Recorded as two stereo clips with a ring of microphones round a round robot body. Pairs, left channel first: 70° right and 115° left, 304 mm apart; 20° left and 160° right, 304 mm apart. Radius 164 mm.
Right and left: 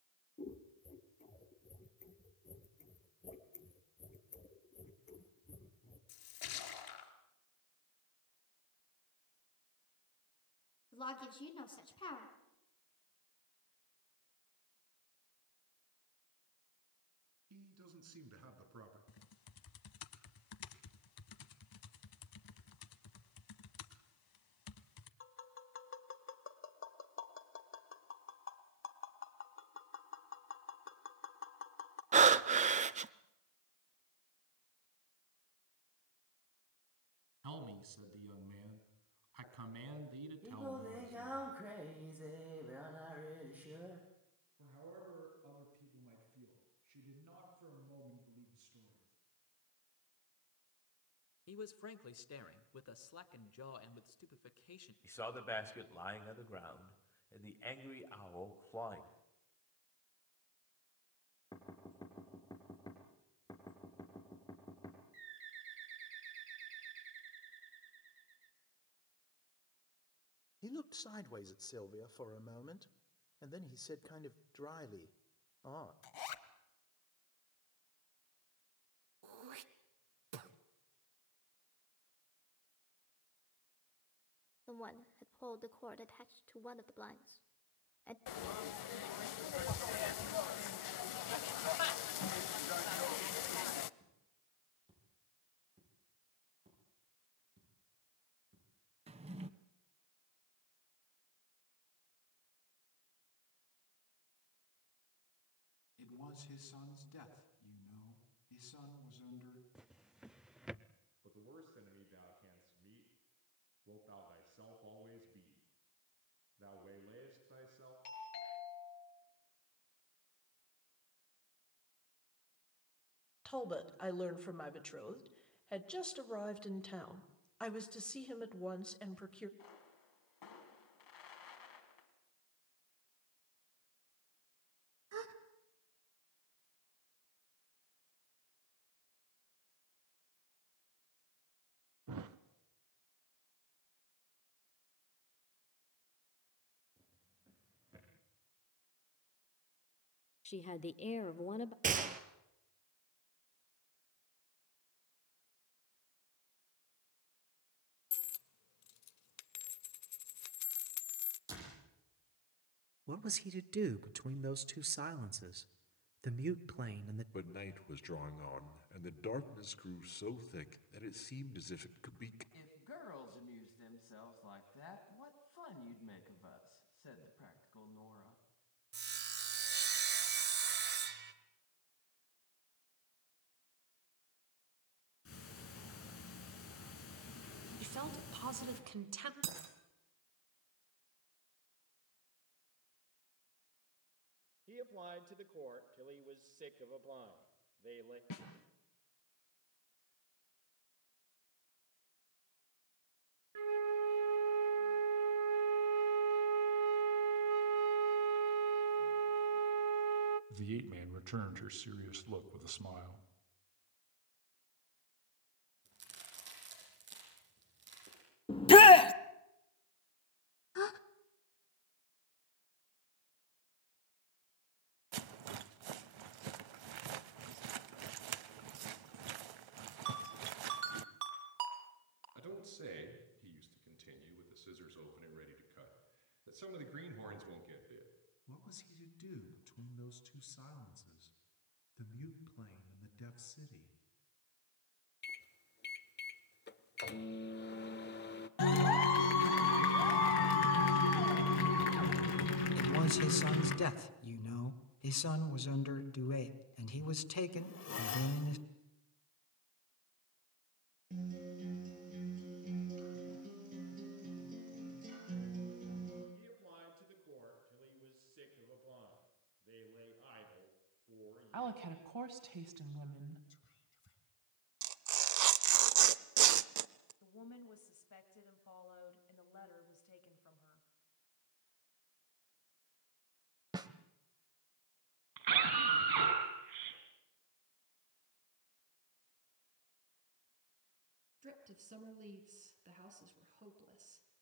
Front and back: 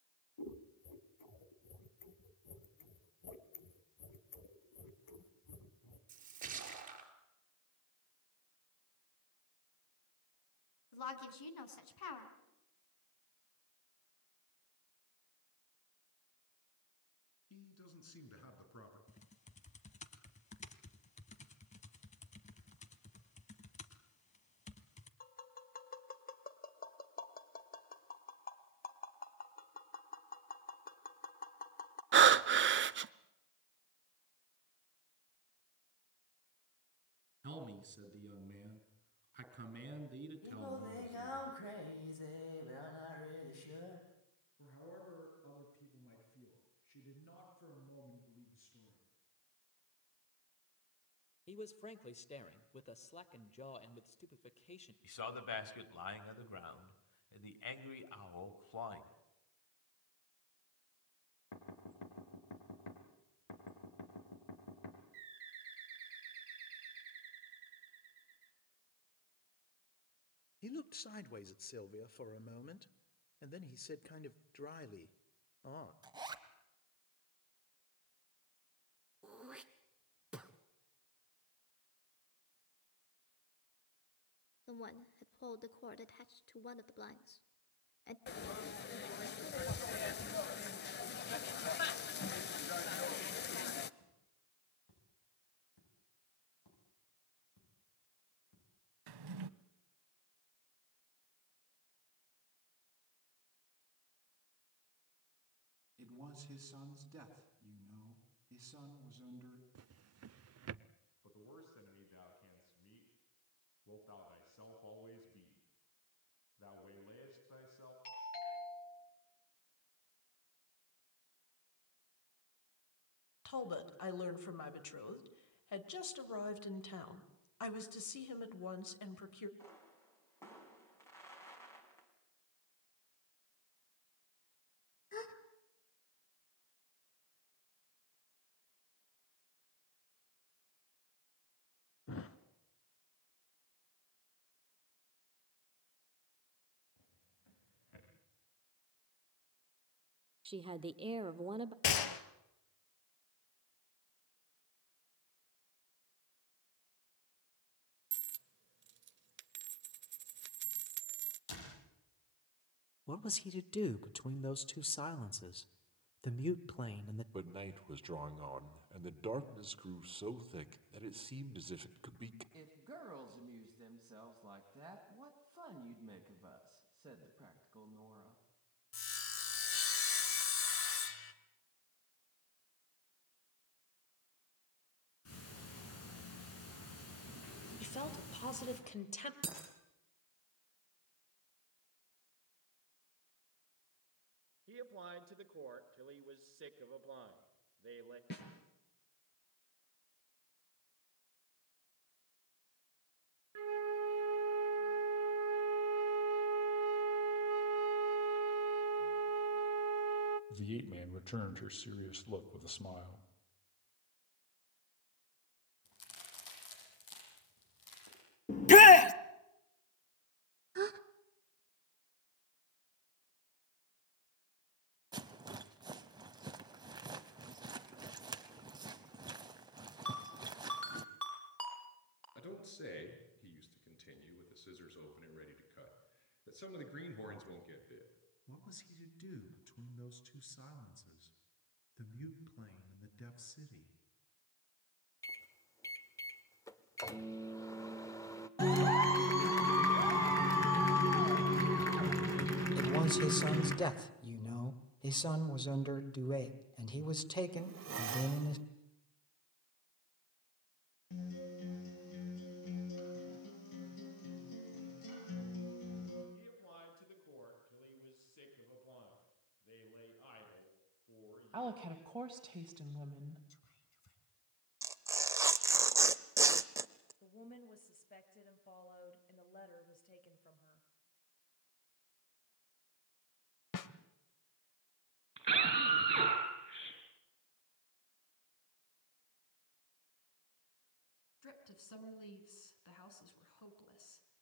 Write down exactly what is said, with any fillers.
The law gives you no such power. He doesn't seem to have the proper... Tell me, said the young man. I command thee to tell me. People think I'm crazy, but I'm not really sure. For however other people might feel, she did not for a moment believe the story. He was frankly staring, with a slackened jaw and with stupefaction. He saw the basket lying on the ground, and the angry owl flying. He looked sideways at Sylvia for a moment, and then he said kind of dryly, "Ah." Someone had pulled the cord attached to one of the blinds, and... It was his son's death, you know. His son was under... But the worst enemy thou canst meet, wilt thou thyself always be. Thou waylayest thyself... Talbot, I learned from my betrothed, had just arrived in town. I was to see him at once and procure... She had the air of one about... What was he to do between those two silences? The mute plain and the... But night was drawing on, and the darkness grew so thick that it seemed as if it could be... If girls amused themselves like that, what fun you'd make of us, said the practical Nora. He felt a positive contempt. He applied to the court till he was sick of applying. They let... The ape-man returned her serious look with a smile. Say, he used to continue with the scissors open and ready to cut, that some of the greenhorns won't get bit. What was he to do between those two silences? The mute plain and the deaf city. It was his son's death, you know. His son was under Douay, and he was taken and then in his... Alec had a coarse taste in women. The woman was suspected and followed, and the letter was taken from her. Stripped of summer leaves, the houses were hopeless.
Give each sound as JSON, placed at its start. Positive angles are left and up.
{"t": 0.4, "sound": "scissors", "azimuth_deg": 0, "distance_m": 1.9}
{"t": 6.1, "sound": "a splash", "azimuth_deg": -90, "distance_m": 3.0}
{"t": 10.9, "sound": "a woman speaking", "azimuth_deg": 5, "distance_m": 3.5}
{"t": 17.5, "sound": "a man speaking", "azimuth_deg": 70, "distance_m": 5.0}
{"t": 19.1, "sound": "typing on a keyboard", "azimuth_deg": -45, "distance_m": 1.1}
{"t": 25.2, "sound": "tapping", "azimuth_deg": -30, "distance_m": 1.3}
{"t": 32.1, "sound": "breathing", "azimuth_deg": 170, "distance_m": 0.7}
{"t": 37.4, "sound": "a man speaking", "azimuth_deg": 135, "distance_m": 4.0}
{"t": 40.4, "sound": "singing", "azimuth_deg": 25, "distance_m": 6.5}
{"t": 44.6, "sound": "a man speaking", "azimuth_deg": 75, "distance_m": 6.5}
{"t": 51.5, "sound": "a man speaking", "azimuth_deg": -40, "distance_m": 1.3}
{"t": 55.0, "sound": "a man speaking", "azimuth_deg": 15, "distance_m": 2.5}
{"t": 61.5, "sound": "knocking", "azimuth_deg": 10, "distance_m": 4.0}
{"t": 65.1, "sound": "a bird", "azimuth_deg": 160, "distance_m": 2.0}
{"t": 70.6, "sound": "a man speaking", "azimuth_deg": 0, "distance_m": 1.0}
{"t": 76.0, "sound": "a zipper", "azimuth_deg": -80, "distance_m": 1.4}
{"t": 79.2, "sound": "throat clearing", "azimuth_deg": 115, "distance_m": 1.2}
{"t": 84.7, "sound": "a woman speaking", "azimuth_deg": 10, "distance_m": 1.0}
{"t": 88.3, "sound": "frying", "azimuth_deg": -35, "distance_m": 0.7}
{"t": 94.0, "sound": "footsteps", "azimuth_deg": 30, "distance_m": 9.0}
{"t": 99.1, "sound": "a drawer", "azimuth_deg": -175, "distance_m": 0.8}
{"t": 106.0, "sound": "a man speaking", "azimuth_deg": -75, "distance_m": 3.5}
{"t": 109.8, "sound": "a drawer", "azimuth_deg": -160, "distance_m": 0.6}
{"t": 111.2, "sound": "a man speaking", "azimuth_deg": 60, "distance_m": 3.5}
{"t": 118.0, "sound": "a doorbell", "azimuth_deg": -25, "distance_m": 8.5}
{"t": 123.5, "sound": "a woman speaking", "azimuth_deg": 20, "distance_m": 2.5}
{"t": 129.6, "sound": "a pop", "azimuth_deg": -60, "distance_m": 4.0}
{"t": 135.1, "sound": "a gasp", "azimuth_deg": 85, "distance_m": 2.5}
{"t": 142.1, "sound": "a thud", "azimuth_deg": 75, "distance_m": 1.1}
{"t": 147.0, "sound": "a drawer", "azimuth_deg": 35, "distance_m": 6.5}
{"t": 150.4, "sound": "a woman speaking", "azimuth_deg": -105, "distance_m": 1.0}
{"t": 151.8, "sound": "a gunshot", "azimuth_deg": 45, "distance_m": 1.6}
{"t": 158.1, "sound": "a dropped coin", "azimuth_deg": -105, "distance_m": 0.6}
{"t": 161.5, "sound": "a door slam", "azimuth_deg": 35, "distance_m": 8.5}
{"t": 163.1, "sound": "a man speaking", "azimuth_deg": 85, "distance_m": 1.1}
{"t": 167.3, "sound": "a man speaking", "azimuth_deg": -95, "distance_m": 1.6}
{"t": 172.5, "sound": "a woman speaking", "azimuth_deg": -80, "distance_m": 2.5}
{"t": 178.9, "sound": "sawing", "azimuth_deg": 60, "distance_m": 1.9}
{"t": 185.2, "sound": "ticking", "azimuth_deg": -20, "distance_m": 6.0}
{"t": 187.8, "sound": "a woman speaking", "azimuth_deg": 90, "distance_m": 1.8}
{"t": 189.4, "sound": "breaking glass", "azimuth_deg": 130, "distance_m": 5.5}
{"t": 194.7, "sound": "a man speaking", "azimuth_deg": 170, "distance_m": 1.7}
{"t": 198.3, "sound": "a snare drum", "azimuth_deg": -35, "distance_m": 7.0}
{"t": 203.6, "sound": "a flute", "azimuth_deg": 155, "distance_m": 0.6}
{"t": 210.5, "sound": "a man speaking", "azimuth_deg": 95, "distance_m": 1.9}
{"t": 215.8, "sound": "a crack", "azimuth_deg": 55, "distance_m": 8.5}
{"t": 218.5, "sound": "a shout", "azimuth_deg": -15, "distance_m": 1.0}
{"t": 220.8, "sound": "a gasp", "azimuth_deg": -100, "distance_m": 0.8}
{"t": 225.1, "sound": "a rattle", "azimuth_deg": 125, "distance_m": 0.8}
{"t": 230.1, "sound": "a ringtone", "azimuth_deg": 110, "distance_m": 5.5}
{"t": 232.3, "sound": "a man speaking", "azimuth_deg": 80, "distance_m": 6.5}
{"t": 238.5, "sound": "a man speaking", "azimuth_deg": -30, "distance_m": 5.0}
{"t": 245.2, "sound": "a microwave", "azimuth_deg": -50, "distance_m": 1.2}
{"t": 248.6, "sound": "a clap", "azimuth_deg": -60, "distance_m": 4.5}
{"t": 252.8, "sound": "a man speaking", "azimuth_deg": -50, "distance_m": 2.0}
{"t": 257.6, "sound": "a zipper", "azimuth_deg": -105, "distance_m": 2.5}
{"t": 261.1, "sound": "a guitar", "azimuth_deg": 45, "distance_m": 9.0}
{"t": 266.3, "sound": "a man speaking", "azimuth_deg": 60, "distance_m": 7.5}
{"t": 271.5, "sound": "a woman speaking", "azimuth_deg": 130, "distance_m": 2.0}
{"t": 273.5, "sound": "whispering", "azimuth_deg": -15, "distance_m": 3.5}
{"t": 274.8, "sound": "tearing paper", "azimuth_deg": 125, "distance_m": 0.9}
{"t": 277.2, "sound": "a woman speaking", "azimuth_deg": -40, "distance_m": 2.0}
{"t": 283.7, "sound": "a snare drum", "azimuth_deg": 35, "distance_m": 1.4}
{"t": 285.4, "sound": "a scream", "azimuth_deg": 130, "distance_m": 5.5}
{"t": 291.4, "sound": "a woman speaking", "azimuth_deg": 45, "distance_m": 5.0}